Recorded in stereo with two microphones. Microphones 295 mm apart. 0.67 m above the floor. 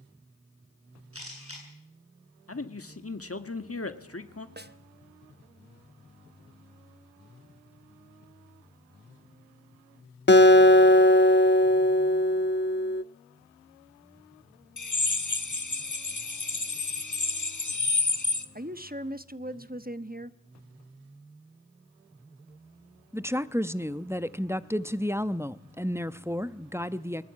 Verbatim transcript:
Haven't you seen children here at the street corner? Are you sure Mister Woods was in here? The trackers knew that it conducted to the Alamo and therefore guided the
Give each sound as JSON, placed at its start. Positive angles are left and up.
{"t": 1.1, "sound": "a camera shutter", "side_deg": -50, "distance_m": 9.0}
{"t": 2.5, "sound": "a man speaking", "side_deg": 50, "distance_m": 1.4}
{"t": 4.6, "sound": "a snare drum", "side_deg": -35, "distance_m": 0.9}
{"t": 10.3, "sound": "a guitar", "side_deg": 35, "distance_m": 1.0}
{"t": 14.8, "sound": "a drill", "side_deg": 75, "distance_m": 1.3}
{"t": 18.6, "sound": "a woman speaking", "side_deg": -30, "distance_m": 0.8}
{"t": 23.1, "sound": "a woman speaking", "side_deg": -10, "distance_m": 0.6}